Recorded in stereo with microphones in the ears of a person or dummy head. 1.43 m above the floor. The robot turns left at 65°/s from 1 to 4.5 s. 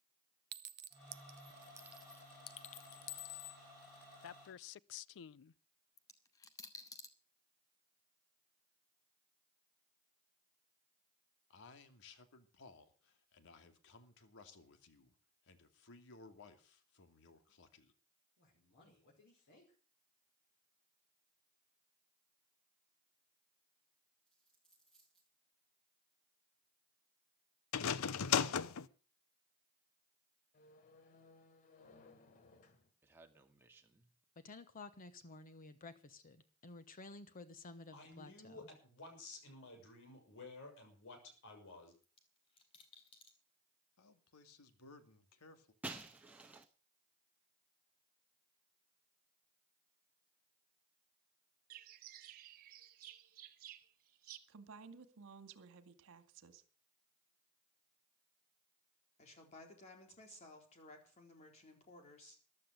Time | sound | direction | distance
0.5 | a clink | 55° right (ahead or behind) | 0.7 m
4.2 | a man speaking | 75° left (ahead or behind) | 0.6 m
6.0 | a dropped coin | 20° left (ahead or behind) | 1.2 m
11.5 | a man speaking | 65° left (ahead or behind) | 2.5 m
18.4 | a man speaking | 60° left (ahead or behind) | 5 m
24.3 | a dropped coin | 5° left (ahead or behind) | 7.5 m
27.7 | a rattle | 80° left | 0.8 m
30.5 | a squeak | 45° left (ahead or behind) | 1.8 m
33.0 | a man speaking | 10° right (ahead or behind) | 2 m
34.4 | a woman speaking | 45° left (ahead or behind) | 1.2 m
37.9 | a man speaking | 70° left (ahead or behind) | 7 m
42.0 | a dropped coin | 35° left (ahead or behind) | 3 m
44.0 | a man speaking | 85° left | 2.5 m
45.8 | breaking glass | 10° right (ahead or behind) | 0.7 m
51.7 | a bird | 45° right (ahead or behind) | 1.0 m
54.5 | a woman speaking | 70° right (ahead or behind) | 2 m
59.2 | a woman speaking | 35° left (ahead or behind) | 4 m